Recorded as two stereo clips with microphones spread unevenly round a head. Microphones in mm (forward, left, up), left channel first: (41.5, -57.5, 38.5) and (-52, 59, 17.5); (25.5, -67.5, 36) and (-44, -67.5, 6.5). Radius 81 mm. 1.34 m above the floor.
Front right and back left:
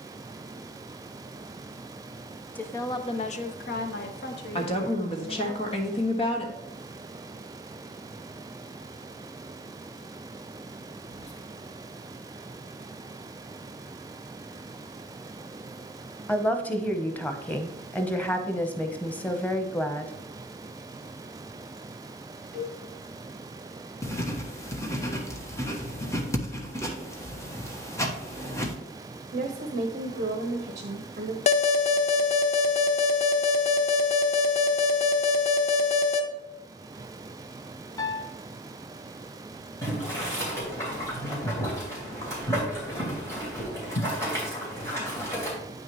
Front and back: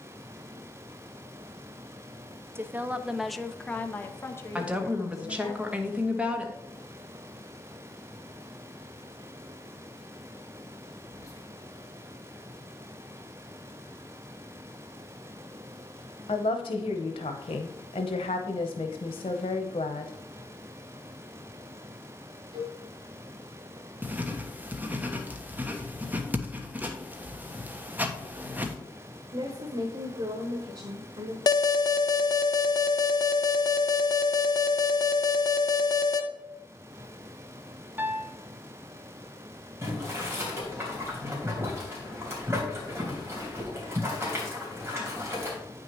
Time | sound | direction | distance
2.5 | a woman speaking | 135° right | 0.8 m
4.5 | a woman speaking | 105° right | 1.7 m
11.1 | whispering | 40° right | 2.5 m
16.3 | a woman speaking | 30° left | 0.8 m
22.5 | a cowbell | 170° left | 1.9 m
24.0 | writing | 125° right | 1.3 m
29.3 | a woman speaking | 165° left | 1.0 m
31.5 | an alarm | 20° right | 1.0 m
38.0 | a piano | 120° right | 0.8 m
39.8 | boiling | 120° right | 3.5 m